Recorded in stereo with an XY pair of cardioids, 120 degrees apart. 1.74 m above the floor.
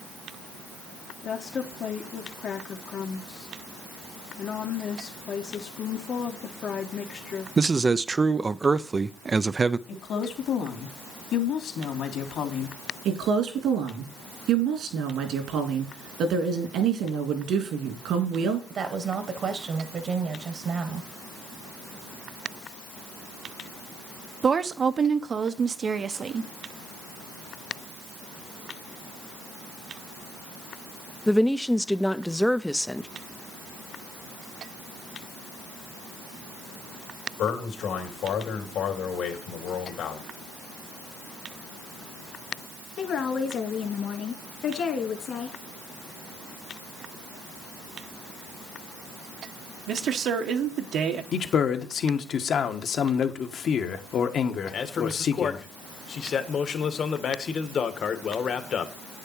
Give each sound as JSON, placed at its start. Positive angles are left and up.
{"t": 1.2, "sound": "a woman speaking", "azimuth_deg": 50, "distance_m": 1.4}
{"t": 7.6, "sound": "a man speaking", "azimuth_deg": -25, "distance_m": 0.6}
{"t": 9.9, "sound": "a woman speaking", "azimuth_deg": 60, "distance_m": 3.0}
{"t": 13.1, "sound": "a woman speaking", "azimuth_deg": -70, "distance_m": 3.0}
{"t": 18.7, "sound": "a woman speaking", "azimuth_deg": -50, "distance_m": 1.6}
{"t": 24.4, "sound": "a woman speaking", "azimuth_deg": -40, "distance_m": 1.0}
{"t": 31.3, "sound": "a woman speaking", "azimuth_deg": 5, "distance_m": 0.7}
{"t": 37.4, "sound": "a man speaking", "azimuth_deg": 65, "distance_m": 3.0}
{"t": 43.0, "sound": "a woman speaking", "azimuth_deg": 50, "distance_m": 2.5}
{"t": 49.9, "sound": "a man speaking", "azimuth_deg": -65, "distance_m": 1.6}
{"t": 51.3, "sound": "a man speaking", "azimuth_deg": 50, "distance_m": 1.5}
{"t": 54.7, "sound": "a man speaking", "azimuth_deg": 45, "distance_m": 1.6}